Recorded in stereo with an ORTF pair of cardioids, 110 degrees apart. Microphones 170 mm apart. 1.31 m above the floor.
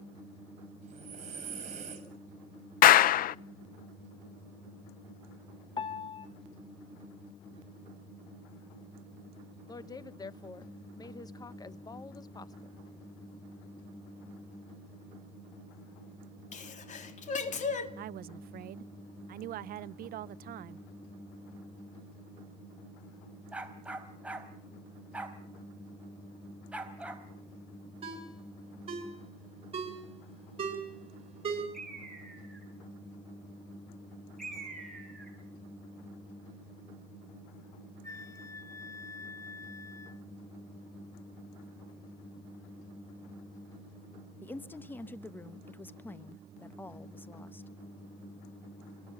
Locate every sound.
0.8 s breathing: 40° right, 7 m
2.8 s a clap: 60° left, 0.6 m
5.8 s a piano: 30° left, 2.5 m
9.7 s a woman speaking: 20° left, 1.1 m
16.5 s a sneeze: 45° left, 3.5 m
18.0 s a woman speaking: 65° right, 0.6 m
23.5 s a dog barking: 10° right, 3.5 m
28.0 s a ringtone: 35° right, 8 m
31.7 s a bird: straight ahead, 6.5 m
38.0 s a flute: 15° left, 0.6 m
44.4 s a woman speaking: 10° left, 1.2 m